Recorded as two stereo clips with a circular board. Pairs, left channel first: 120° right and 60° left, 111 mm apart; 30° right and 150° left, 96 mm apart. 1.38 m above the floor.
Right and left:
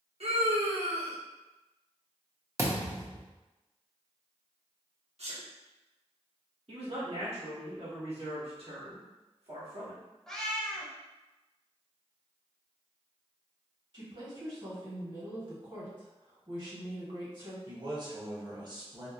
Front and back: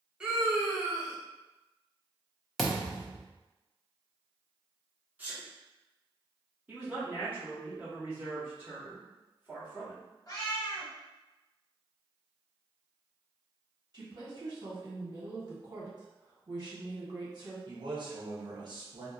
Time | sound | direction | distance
0.2 | a scream | 70° left | 1.0 m
2.6 | a thud | 55° left | 0.7 m
5.2 | a sneeze | 75° left | 1.2 m
6.7 | a man speaking | 80° left | 1.4 m
10.3 | a cat meowing | 40° right | 0.7 m
13.9 | a woman speaking | 105° left | 1.5 m
17.7 | a man speaking | 110° left | 1.1 m